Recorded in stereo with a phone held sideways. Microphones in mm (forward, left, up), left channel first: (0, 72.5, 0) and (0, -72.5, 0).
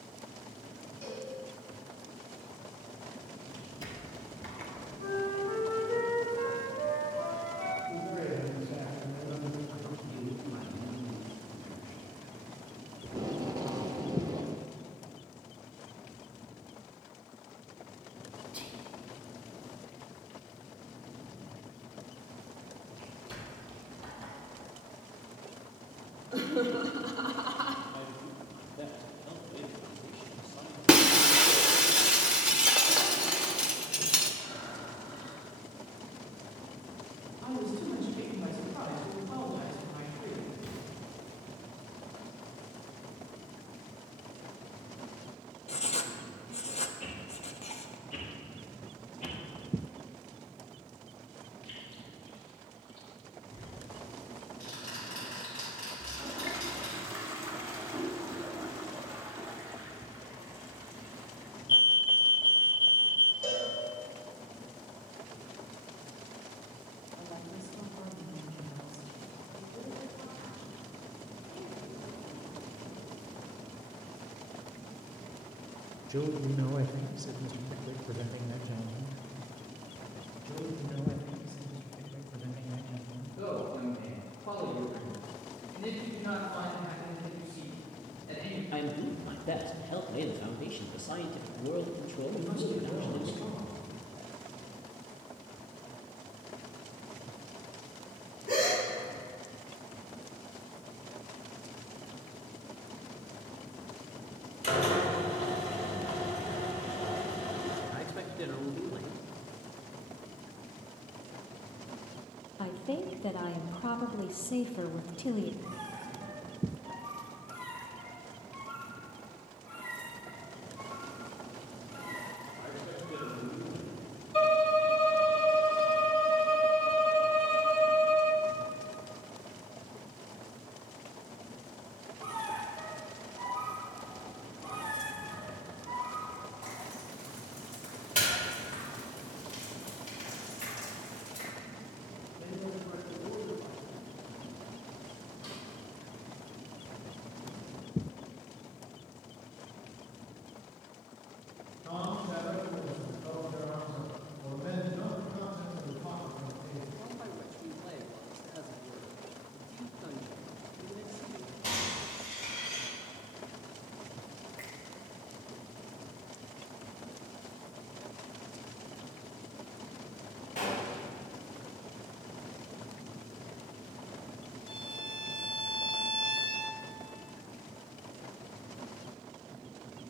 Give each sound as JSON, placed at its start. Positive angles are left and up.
{"t": 1.0, "sound": "a cowbell", "side_deg": 15, "distance_m": 3.0}
{"t": 3.5, "sound": "footsteps", "side_deg": 30, "distance_m": 2.0}
{"t": 5.0, "sound": "a flute", "side_deg": 65, "distance_m": 2.5}
{"t": 7.9, "sound": "a man speaking", "side_deg": 60, "distance_m": 4.0}
{"t": 9.7, "sound": "a man speaking", "side_deg": 35, "distance_m": 3.0}
{"t": 13.0, "sound": "tape being pulled", "side_deg": -25, "distance_m": 0.5}
{"t": 18.5, "sound": "whispering", "side_deg": -10, "distance_m": 1.1}
{"t": 22.9, "sound": "footsteps", "side_deg": 30, "distance_m": 3.0}
{"t": 26.3, "sound": "laughter", "side_deg": -25, "distance_m": 0.7}
{"t": 27.9, "sound": "a man speaking", "side_deg": 40, "distance_m": 1.3}
{"t": 30.9, "sound": "breaking glass", "side_deg": -5, "distance_m": 0.7}
{"t": 34.4, "sound": "breathing", "side_deg": 25, "distance_m": 1.6}
{"t": 37.4, "sound": "a woman speaking", "side_deg": 35, "distance_m": 3.5}
{"t": 40.6, "sound": "an explosion", "side_deg": 10, "distance_m": 3.0}
{"t": 45.7, "sound": "writing", "side_deg": 50, "distance_m": 0.5}
{"t": 47.0, "sound": "a whoosh", "side_deg": 60, "distance_m": 1.7}
{"t": 51.6, "sound": "keys jangling", "side_deg": 40, "distance_m": 2.0}
{"t": 53.5, "sound": "ticking", "side_deg": 80, "distance_m": 4.0}
{"t": 56.0, "sound": "a toilet flushing", "side_deg": -20, "distance_m": 1.2}
{"t": 61.7, "sound": "a fire alarm", "side_deg": 30, "distance_m": 0.5}
{"t": 63.4, "sound": "a cowbell", "side_deg": 60, "distance_m": 1.8}
{"t": 67.2, "sound": "a woman speaking", "side_deg": 45, "distance_m": 1.7}
{"t": 69.5, "sound": "a woman speaking", "side_deg": 75, "distance_m": 4.0}
{"t": 76.1, "sound": "a man speaking", "side_deg": -25, "distance_m": 0.7}
{"t": 80.4, "sound": "a man speaking", "side_deg": 10, "distance_m": 1.4}
{"t": 83.4, "sound": "a man speaking", "side_deg": 50, "distance_m": 2.0}
{"t": 88.7, "sound": "a man speaking", "side_deg": 65, "distance_m": 0.6}
{"t": 92.3, "sound": "a man speaking", "side_deg": 30, "distance_m": 2.0}
{"t": 98.5, "sound": "a gasp", "side_deg": 65, "distance_m": 2.0}
{"t": 104.6, "sound": "a drill", "side_deg": 50, "distance_m": 2.0}
{"t": 107.9, "sound": "a man speaking", "side_deg": 10, "distance_m": 0.8}
{"t": 112.6, "sound": "a woman speaking", "side_deg": 40, "distance_m": 0.5}
{"t": 115.6, "sound": "a squeak", "side_deg": -25, "distance_m": 0.9}
{"t": 117.5, "sound": "a squeak", "side_deg": 15, "distance_m": 2.0}
{"t": 122.6, "sound": "a man speaking", "side_deg": 65, "distance_m": 3.0}
{"t": 124.3, "sound": "a violin", "side_deg": 40, "distance_m": 1.1}
{"t": 132.2, "sound": "a squeak", "side_deg": 30, "distance_m": 1.5}
{"t": 136.6, "sound": "frying", "side_deg": 65, "distance_m": 4.0}
{"t": 142.4, "sound": "a man speaking", "side_deg": 55, "distance_m": 1.7}
{"t": 145.4, "sound": "a snare drum", "side_deg": 40, "distance_m": 3.0}
{"t": 151.8, "sound": "a man speaking", "side_deg": 20, "distance_m": 2.5}
{"t": 157.0, "sound": "a man speaking", "side_deg": -5, "distance_m": 0.8}
{"t": 161.6, "sound": "breaking glass", "side_deg": 70, "distance_m": 3.5}
{"t": 164.6, "sound": "a finger snap", "side_deg": 20, "distance_m": 2.0}
{"t": 170.6, "sound": "a gunshot", "side_deg": 60, "distance_m": 1.3}
{"t": 174.7, "sound": "a violin", "side_deg": 35, "distance_m": 0.7}